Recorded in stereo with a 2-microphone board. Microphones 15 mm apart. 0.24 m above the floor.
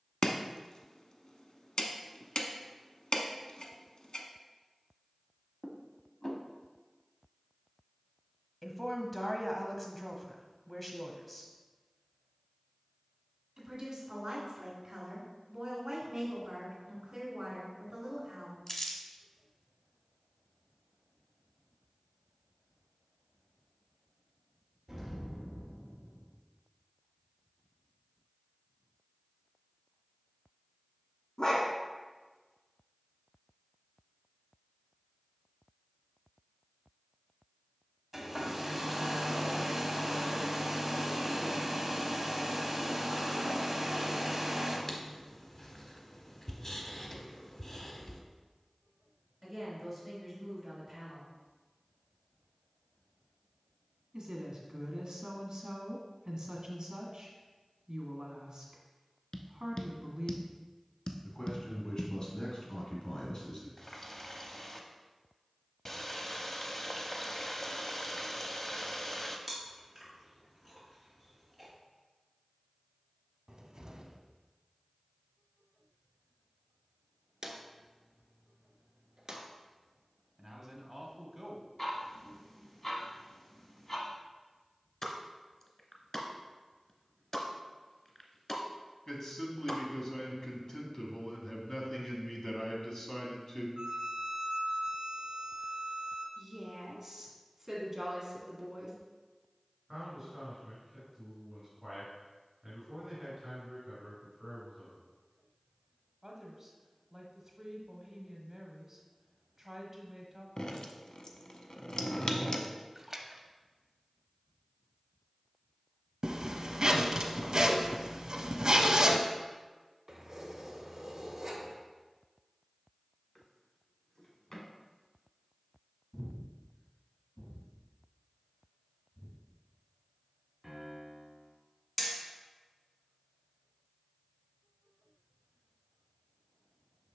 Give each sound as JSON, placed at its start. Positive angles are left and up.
{"t": 0.2, "sound": "chopping", "side_deg": 70, "distance_m": 0.6}
{"t": 5.6, "sound": "dishes clattering", "side_deg": 45, "distance_m": 0.9}
{"t": 8.6, "sound": "a woman speaking", "side_deg": 10, "distance_m": 1.0}
{"t": 13.6, "sound": "a woman speaking", "side_deg": -30, "distance_m": 1.9}
{"t": 18.7, "sound": "crumpling", "side_deg": 35, "distance_m": 1.0}
{"t": 24.9, "sound": "an explosion", "side_deg": 5, "distance_m": 2.5}
{"t": 31.4, "sound": "a dog barking", "side_deg": 55, "distance_m": 3.0}
{"t": 38.1, "sound": "a hair dryer", "side_deg": -15, "distance_m": 1.1}
{"t": 44.9, "sound": "writing", "side_deg": 35, "distance_m": 0.9}
{"t": 49.4, "sound": "a woman speaking", "side_deg": 0, "distance_m": 3.0}
{"t": 54.1, "sound": "a woman speaking", "side_deg": -50, "distance_m": 1.5}
{"t": 59.3, "sound": "tapping", "side_deg": 75, "distance_m": 0.7}
{"t": 61.2, "sound": "a man speaking", "side_deg": 60, "distance_m": 2.0}
{"t": 63.8, "sound": "a running tap", "side_deg": 25, "distance_m": 0.7}
{"t": 69.5, "sound": "chewing", "side_deg": 10, "distance_m": 2.0}
{"t": 73.5, "sound": "a cupboard door", "side_deg": -50, "distance_m": 0.6}
{"t": 77.4, "sound": "a drawer", "side_deg": -40, "distance_m": 1.2}
{"t": 80.4, "sound": "a man speaking", "side_deg": -15, "distance_m": 1.3}
{"t": 81.8, "sound": "ticking", "side_deg": 30, "distance_m": 1.1}
{"t": 85.0, "sound": "a pop", "side_deg": 30, "distance_m": 0.9}
{"t": 89.1, "sound": "a man speaking", "side_deg": 45, "distance_m": 1.4}
{"t": 93.8, "sound": "a violin", "side_deg": -75, "distance_m": 1.1}
{"t": 96.4, "sound": "a woman speaking", "side_deg": -10, "distance_m": 2.0}
{"t": 99.9, "sound": "a man speaking", "side_deg": -10, "distance_m": 2.5}
{"t": 106.2, "sound": "a woman speaking", "side_deg": -25, "distance_m": 1.1}
{"t": 110.6, "sound": "dripping", "side_deg": 60, "distance_m": 0.6}
{"t": 113.0, "sound": "a splash", "side_deg": -20, "distance_m": 0.6}
{"t": 116.2, "sound": "a zipper", "side_deg": -60, "distance_m": 0.6}
{"t": 120.1, "sound": "keys jangling", "side_deg": -30, "distance_m": 1.2}
{"t": 123.3, "sound": "a drawer", "side_deg": 45, "distance_m": 1.2}
{"t": 126.1, "sound": "breathing", "side_deg": 20, "distance_m": 1.6}
{"t": 130.6, "sound": "a piano", "side_deg": -20, "distance_m": 2.0}
{"t": 132.0, "sound": "hammering", "side_deg": 25, "distance_m": 1.5}